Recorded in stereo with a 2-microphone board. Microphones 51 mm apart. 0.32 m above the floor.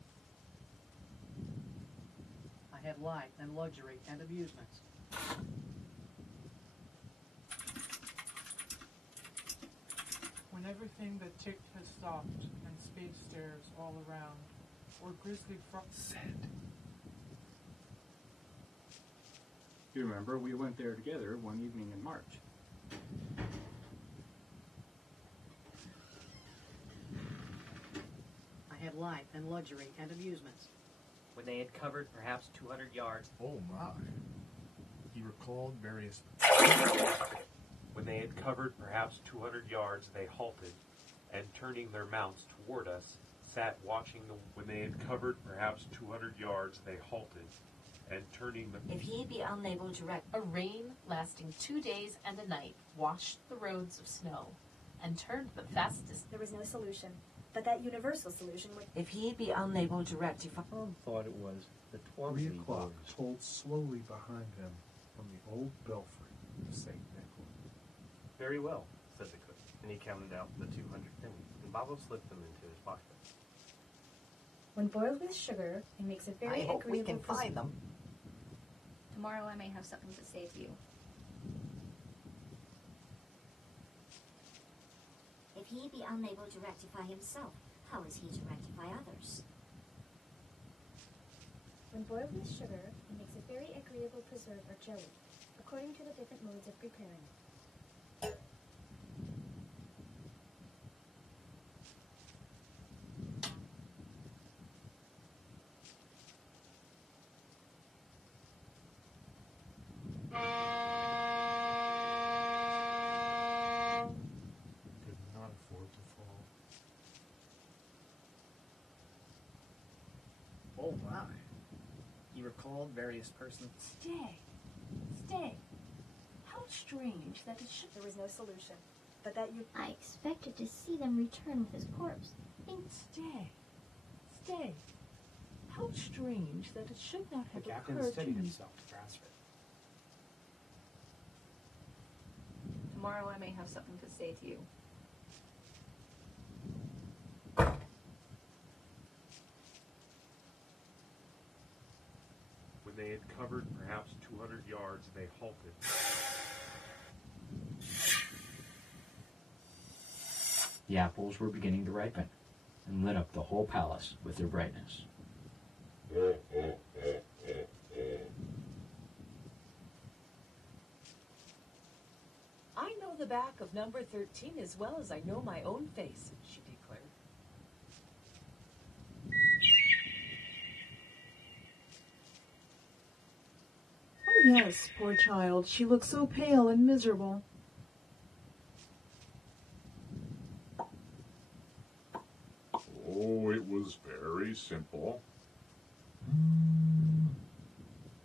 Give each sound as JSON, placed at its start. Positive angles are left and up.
{"t": 2.7, "sound": "a man speaking", "side_deg": 0, "distance_m": 1.4}
{"t": 5.1, "sound": "tearing paper", "side_deg": 30, "distance_m": 2.0}
{"t": 7.5, "sound": "typing on a keyboard", "side_deg": 5, "distance_m": 1.5}
{"t": 10.5, "sound": "a woman speaking", "side_deg": -35, "distance_m": 1.2}
{"t": 15.9, "sound": "whispering", "side_deg": 25, "distance_m": 1.8}
{"t": 19.9, "sound": "a man speaking", "side_deg": -5, "distance_m": 1.9}
{"t": 22.9, "sound": "a rattle", "side_deg": -20, "distance_m": 1.5}
{"t": 28.7, "sound": "a man speaking", "side_deg": -15, "distance_m": 1.8}
{"t": 31.4, "sound": "a man speaking", "side_deg": -10, "distance_m": 1.0}
{"t": 33.4, "sound": "a man speaking", "side_deg": 15, "distance_m": 1.2}
{"t": 36.4, "sound": "a splash", "side_deg": 45, "distance_m": 1.2}
{"t": 38.0, "sound": "a man speaking", "side_deg": -35, "distance_m": 1.2}
{"t": 44.6, "sound": "a man speaking", "side_deg": 5, "distance_m": 1.2}
{"t": 48.9, "sound": "a woman speaking", "side_deg": 25, "distance_m": 2.5}
{"t": 50.3, "sound": "a woman speaking", "side_deg": 25, "distance_m": 2.5}
{"t": 56.3, "sound": "a woman speaking", "side_deg": -20, "distance_m": 1.2}
{"t": 59.0, "sound": "a woman speaking", "side_deg": -5, "distance_m": 1.8}
{"t": 60.7, "sound": "a man speaking", "side_deg": -20, "distance_m": 0.9}
{"t": 62.3, "sound": "a man speaking", "side_deg": -20, "distance_m": 1.0}
{"t": 68.4, "sound": "a man speaking", "side_deg": 20, "distance_m": 1.3}
{"t": 74.8, "sound": "a woman speaking", "side_deg": -30, "distance_m": 1.4}
{"t": 76.5, "sound": "a man speaking", "side_deg": 15, "distance_m": 1.0}
{"t": 79.1, "sound": "a woman speaking", "side_deg": 0, "distance_m": 1.0}
{"t": 85.5, "sound": "a woman speaking", "side_deg": 5, "distance_m": 2.0}
{"t": 91.9, "sound": "a woman speaking", "side_deg": 25, "distance_m": 1.2}
{"t": 98.2, "sound": "a clunk", "side_deg": 10, "distance_m": 0.6}
{"t": 103.4, "sound": "a snare drum", "side_deg": -10, "distance_m": 1.9}
{"t": 110.3, "sound": "a violin", "side_deg": -20, "distance_m": 0.5}
{"t": 114.9, "sound": "a man speaking", "side_deg": 5, "distance_m": 2.0}
{"t": 120.8, "sound": "a man speaking", "side_deg": 25, "distance_m": 2.0}
{"t": 123.8, "sound": "a woman speaking", "side_deg": 25, "distance_m": 2.0}
{"t": 128.0, "sound": "a woman speaking", "side_deg": 30, "distance_m": 1.1}
{"t": 129.7, "sound": "a woman speaking", "side_deg": 15, "distance_m": 1.3}
{"t": 132.9, "sound": "a woman speaking", "side_deg": -15, "distance_m": 0.9}
{"t": 137.5, "sound": "a man speaking", "side_deg": -20, "distance_m": 1.2}
{"t": 142.9, "sound": "a woman speaking", "side_deg": -30, "distance_m": 1.1}
{"t": 147.6, "sound": "a door slam", "side_deg": 25, "distance_m": 0.8}
{"t": 152.8, "sound": "a man speaking", "side_deg": -20, "distance_m": 1.5}
{"t": 155.8, "sound": "a whoosh", "side_deg": 20, "distance_m": 2.0}
{"t": 160.9, "sound": "a man speaking", "side_deg": -5, "distance_m": 1.5}
{"t": 166.1, "sound": "laughter", "side_deg": -35, "distance_m": 1.3}
{"t": 172.8, "sound": "a woman speaking", "side_deg": 0, "distance_m": 0.9}
{"t": 179.3, "sound": "a bird", "side_deg": 70, "distance_m": 0.8}
{"t": 184.3, "sound": "a woman speaking", "side_deg": -30, "distance_m": 1.0}
{"t": 190.8, "sound": "a pop", "side_deg": 40, "distance_m": 0.9}
{"t": 192.9, "sound": "a man speaking", "side_deg": 15, "distance_m": 1.1}
{"t": 196.2, "sound": "a phone buzzing", "side_deg": -25, "distance_m": 0.7}